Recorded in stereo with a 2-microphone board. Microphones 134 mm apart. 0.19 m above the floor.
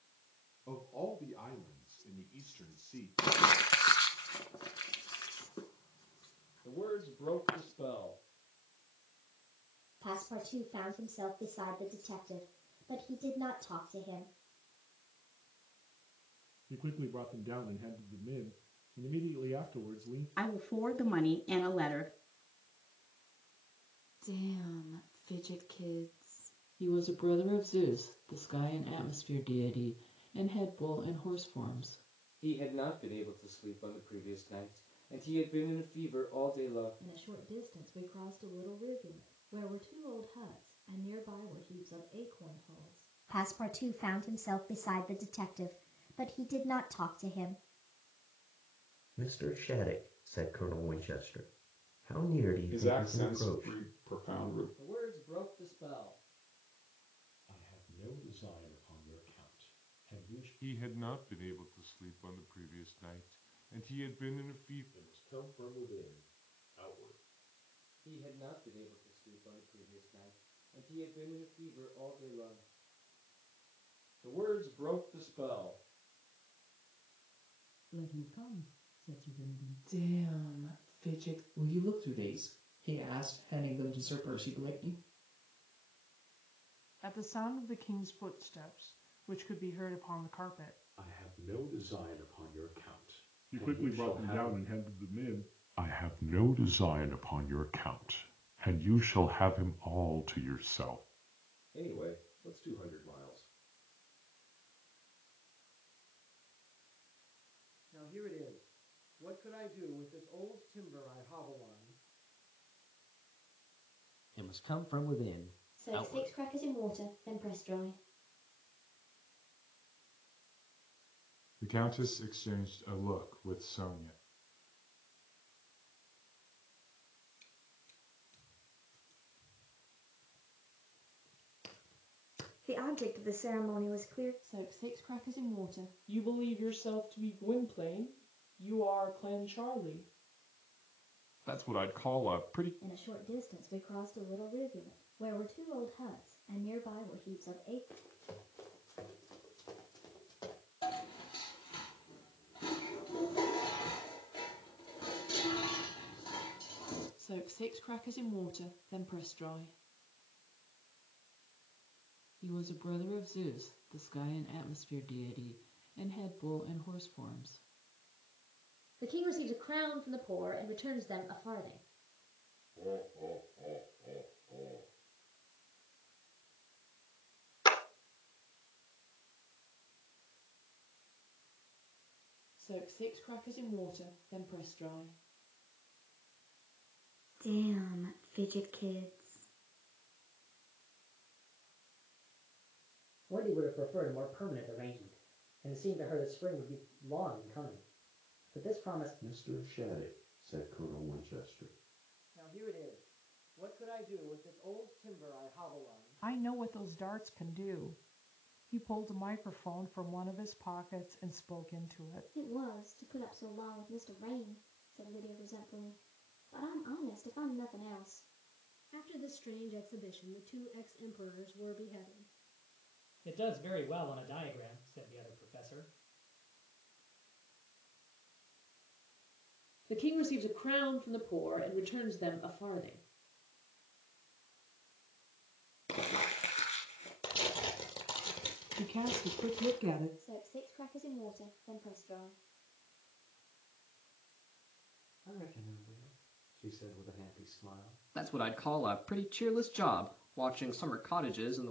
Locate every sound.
0.7 s a man speaking: 10° left (ahead or behind), 5.5 m
3.2 s crumpling: 35° left (ahead or behind), 1.3 m
6.7 s a man speaking: 60° left (ahead or behind), 6 m
10.0 s a woman speaking: 40° right (ahead or behind), 5 m
16.7 s a man speaking: 40° right (ahead or behind), 1.6 m
20.4 s a woman speaking: 10° left (ahead or behind), 1.7 m
24.2 s a woman speaking: 30° left (ahead or behind), 2 m
26.8 s a woman speaking: 55° left (ahead or behind), 2.5 m
32.4 s a man speaking: 65° left (ahead or behind), 7.5 m
37.0 s a woman speaking: 50° right (ahead or behind), 2.5 m
43.3 s a woman speaking: 25° left (ahead or behind), 1.4 m
49.2 s a man speaking: 25° left (ahead or behind), 2 m
52.7 s a man speaking: 75° left (ahead or behind), 6 m
54.8 s a man speaking: 25° left (ahead or behind), 5.5 m
57.5 s a man speaking: 65° left (ahead or behind), 6 m
60.6 s a man speaking: 10° left (ahead or behind), 1.0 m
64.9 s a man speaking: 70° left (ahead or behind), 6 m
68.0 s a man speaking: 35° right (ahead or behind), 5.5 m
74.2 s a man speaking: 15° right (ahead or behind), 6.5 m
77.9 s a woman speaking: 55° left (ahead or behind), 2 m
79.9 s a woman speaking: centre (ahead or behind), 7 m
81.6 s a woman speaking: 40° right (ahead or behind), 5 m
87.0 s a woman speaking: 20° left (ahead or behind), 1.1 m
91.0 s a man speaking: 15° right (ahead or behind), 8.5 m
93.5 s a man speaking: 15° right (ahead or behind), 1.8 m
95.8 s a man speaking: 20° right (ahead or behind), 1.0 m
101.7 s a man speaking: 50° left (ahead or behind), 8.5 m
107.9 s a man speaking: 10° right (ahead or behind), 4 m
114.4 s a man speaking: 40° left (ahead or behind), 1.4 m
115.8 s a woman speaking: 5° left (ahead or behind), 6 m
121.6 s a man speaking: 35° left (ahead or behind), 2.0 m
127.4 s chewing: 75° left (ahead or behind), 3.5 m
132.7 s a woman speaking: 20° right (ahead or behind), 3.5 m
134.4 s a woman speaking: 35° right (ahead or behind), 1.4 m
136.1 s a woman speaking: 50° left (ahead or behind), 5.5 m
141.5 s a man speaking: 20° left (ahead or behind), 1.3 m
142.8 s a woman speaking: 50° left (ahead or behind), 8 m
147.9 s running footsteps: 15° left (ahead or behind), 3.5 m; by 150.6 s 35° left (ahead or behind), 6 m
150.8 s dishes clattering: 40° left (ahead or behind), 2 m
157.2 s a woman speaking: 45° left (ahead or behind), 1.9 m
162.4 s a woman speaking: 50° left (ahead or behind), 1.8 m
169.0 s a woman speaking: 35° right (ahead or behind), 3.5 m
172.8 s laughter: 20° right (ahead or behind), 6 m
177.7 s a clap: 40° left (ahead or behind), 2.5 m
182.6 s a woman speaking: 45° left (ahead or behind), 5 m
187.4 s a woman speaking: 15° right (ahead or behind), 2.5 m
193.3 s a man speaking: 5° left (ahead or behind), 4.5 m
199.2 s a man speaking: 35° right (ahead or behind), 5 m
202.3 s a man speaking: 10° right (ahead or behind), 5.5 m
206.2 s a woman speaking: 20° left (ahead or behind), 1.0 m
212.3 s a woman speaking: 55° left (ahead or behind), 9 m
218.9 s a woman speaking: 60° left (ahead or behind), 3 m
223.2 s a man speaking: 80° left, 5.5 m
229.9 s a woman speaking: 60° left (ahead or behind), 3.5 m
235.9 s crumpling: 60° left (ahead or behind), 4.5 m
237.2 s tearing paper: 45° left (ahead or behind), 2.5 m
238.8 s a woman speaking: 55° right (ahead or behind), 2.5 m
240.2 s a woman speaking: 50° left (ahead or behind), 9.5 m
245.2 s a man speaking: 30° left (ahead or behind), 8 m
248.2 s a man speaking: 10° left (ahead or behind), 1.6 m